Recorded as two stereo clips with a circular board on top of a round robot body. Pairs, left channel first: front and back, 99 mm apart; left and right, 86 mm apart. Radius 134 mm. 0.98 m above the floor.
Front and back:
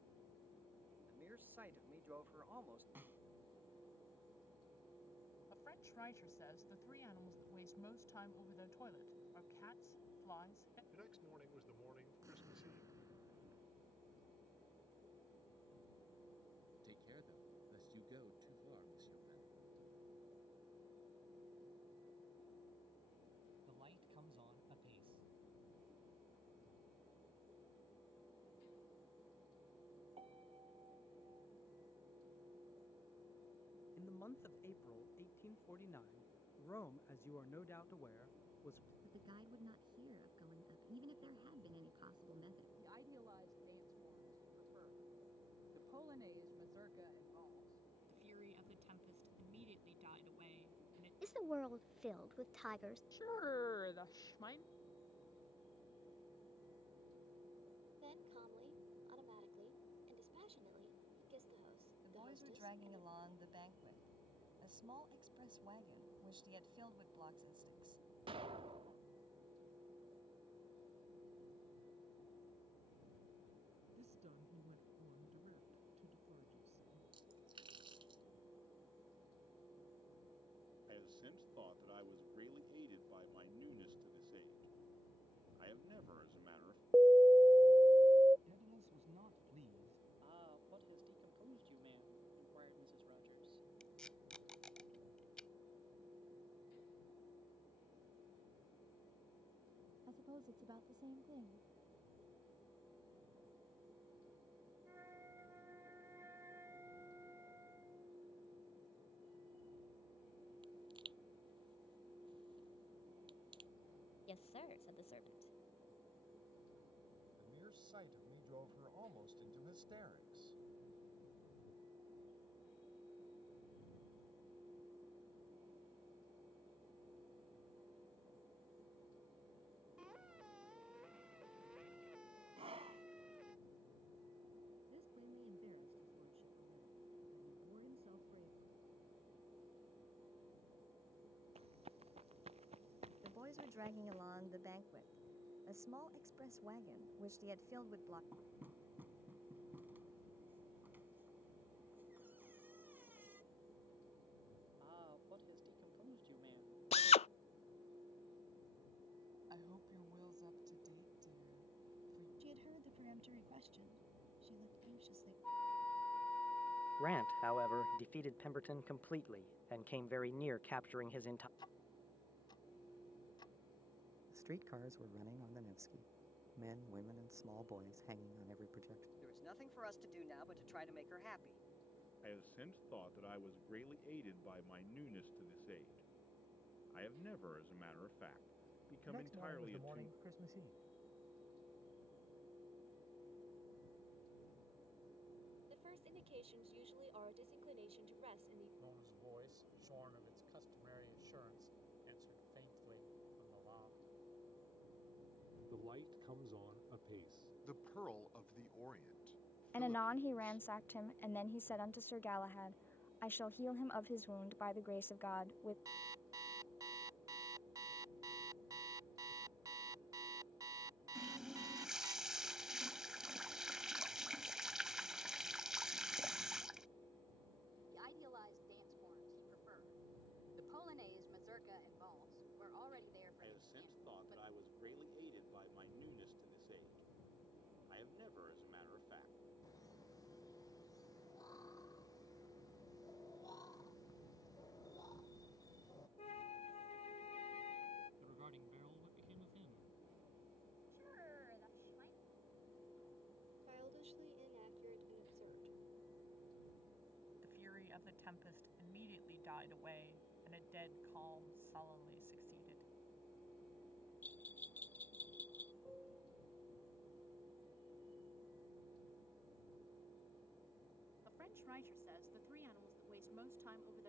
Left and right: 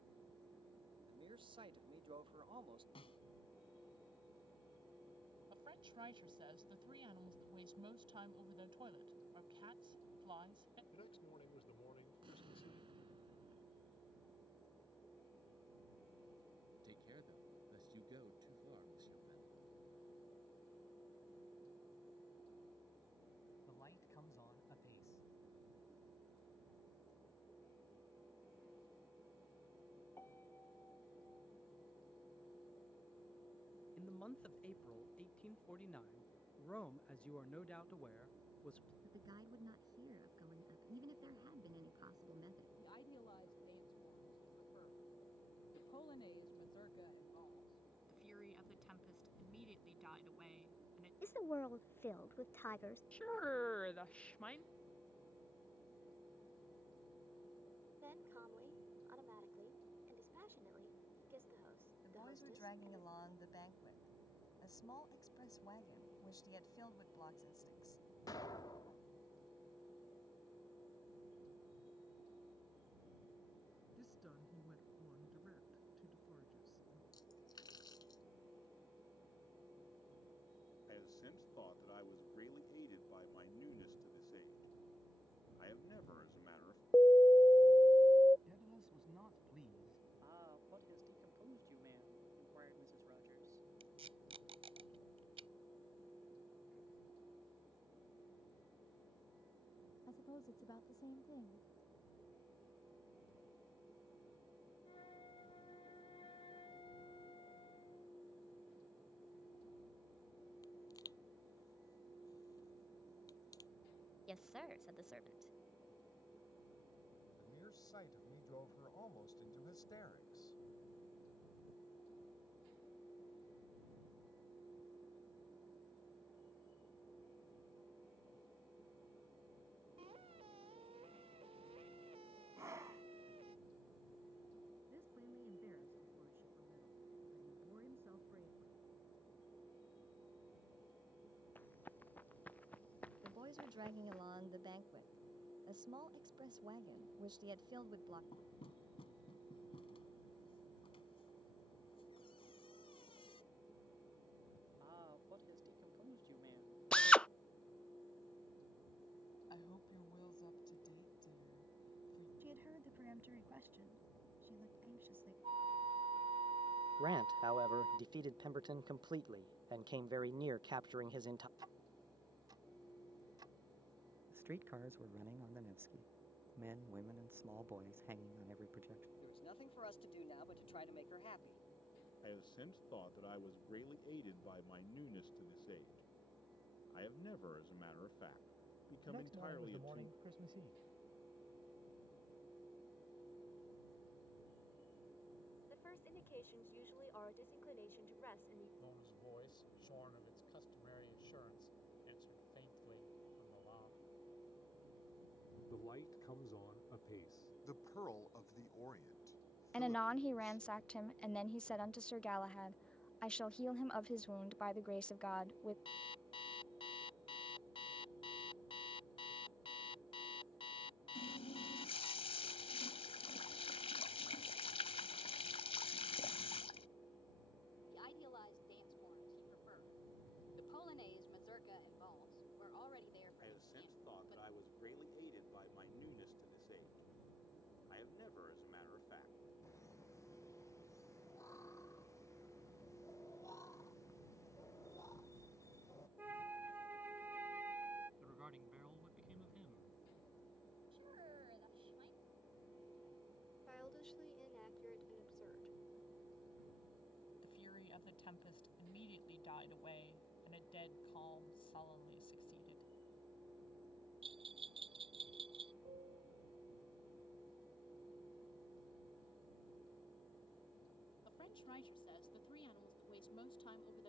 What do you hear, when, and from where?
1.1 s a man speaking: 110° right
3.0 s a snare drum: 110° left
5.5 s a woman speaking: 65° right
10.9 s a man speaking: 95° left
12.2 s an explosion: 120° right
16.8 s a man speaking: 130° right
23.7 s a man speaking: 150° left
30.2 s a piano: 155° left
34.0 s a man speaking: 25° left
39.0 s a woman speaking: 135° right
42.8 s a woman speaking: 125° left
48.1 s a woman speaking: 175° right
51.2 s a woman speaking: 100° left
53.1 s a woman speaking: 20° left
58.0 s a woman speaking: 155° right
62.0 s a woman speaking: 140° left
68.3 s an explosion: 145° left
74.0 s a woman speaking: straight behind
77.1 s a splash: 140° left
80.9 s a man speaking: 135° left
86.9 s an alarm: 125° left
88.5 s a man speaking: 175° right
90.2 s a man speaking: 145° right
93.8 s tape being pulled: 80° right
100.1 s a woman speaking: 135° left
104.8 s a flute: 115° left
110.6 s a pop: 140° left
114.3 s a woman speaking: 5° right
117.4 s a man speaking: 135° left
130.0 s a squeak: 100° right
132.6 s a scream: 150° right
134.9 s a woman speaking: 155° right
141.6 s running footsteps: 160° left; by 144.2 s 170° left
143.2 s a woman speaking: 120° right
148.3 s knocking: 110° left
154.8 s a man speaking: 135° right
156.9 s a drill: 10° left
159.5 s a woman speaking: 130° left
162.4 s a woman speaking: 160° right
165.4 s a flute: 80° right
167.0 s a man speaking: 70° right
171.6 s ticking: 45° right
174.3 s a man speaking: 140° right
179.2 s a man speaking: 90° left
182.2 s a man speaking: 75° left
189.1 s a man speaking: 120° right
195.7 s a woman speaking: 155° left
198.8 s a man speaking: 125° left
205.7 s a man speaking: 135° left
207.6 s a man speaking: 70° left
209.7 s a woman speaking: 25° left
215.8 s an alarm clock: 120° left
221.2 s a running tap: 95° left
227.9 s a woman speaking: 125° left
233.4 s a man speaking: 135° left
239.6 s laughter: 45° left
246.2 s a flute: 20° right
248.2 s a man speaking: 170° right
250.9 s a woman speaking: 115° right
253.7 s a woman speaking: 175° left
257.4 s a woman speaking: 110° left
264.2 s a bell: 75° right
265.8 s a piano: 90° right
271.2 s a woman speaking: 115° left